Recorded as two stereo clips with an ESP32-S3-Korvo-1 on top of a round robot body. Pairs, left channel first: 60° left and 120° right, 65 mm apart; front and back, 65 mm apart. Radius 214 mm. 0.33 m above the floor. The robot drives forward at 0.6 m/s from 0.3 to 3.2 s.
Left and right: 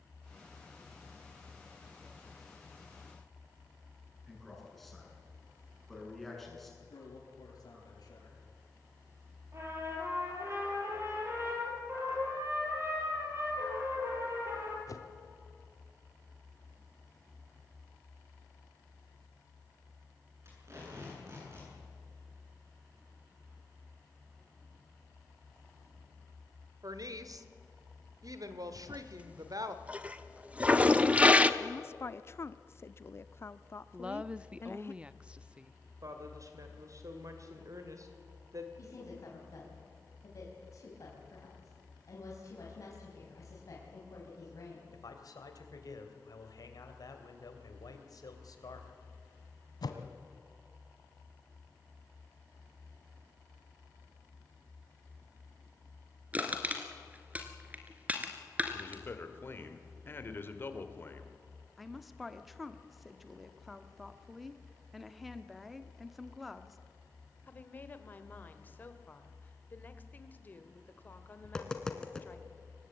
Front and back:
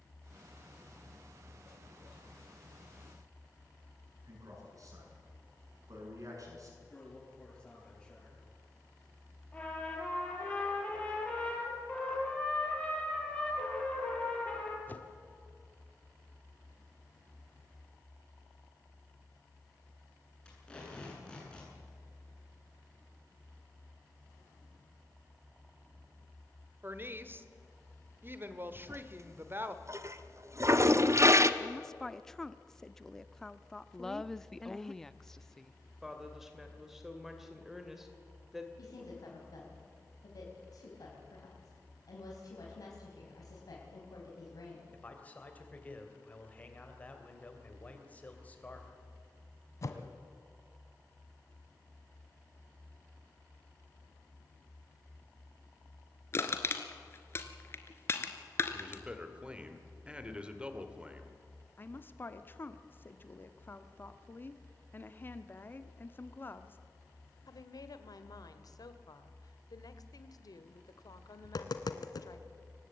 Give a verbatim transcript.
And Crawford is silent. But a reaction is going to look for a sound in the shutter. Bernice, even while shrieking the battle. I must buy a trunk, said Julia Cloud thoughtfully. Love is the only ecstasy. Father De Smet was so much in earnest that... He seems a clever fellow. A bit too clever, perhaps. And was too much master here, I suspect, in point of his reign. If I decide to forgive, I will hang out of that window a white silk scarf. Better claim, and it is a double claim. I must buy a trunk, said Julia Cloud thoughtfully, and a handbag and some gloves. Having made up my mind so far, the next thing to do with the clock on the mantelpiece is strike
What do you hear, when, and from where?
4.3 s a man speaking: 145° left, 8 m
6.8 s a man speaking: 75° left, 9 m
9.5 s a trumpet: 70° right, 5 m
14.9 s a whoosh: 60° left, 1.7 m
20.4 s tape being pulled: 75° right, 8.5 m
26.8 s a woman speaking: 125° right, 1.7 m
28.8 s a toilet flushing: 175° left, 1.2 m
31.6 s a woman speaking: 80° left, 1.0 m
33.9 s a woman speaking: 75° right, 0.8 m
36.0 s a woman speaking: 95° right, 2.5 m
38.8 s a woman speaking: 25° left, 4.5 m
44.9 s a man speaking: 65° left, 3 m
49.8 s a whoosh: 45° left, 1.6 m
56.3 s crushing: 50° right, 1.6 m
58.7 s a man speaking: 110° left, 2.5 m
61.8 s a woman speaking: 35° right, 1.7 m
67.5 s a woman speaking: straight ahead, 1.9 m
71.4 s tapping: 20° right, 1.1 m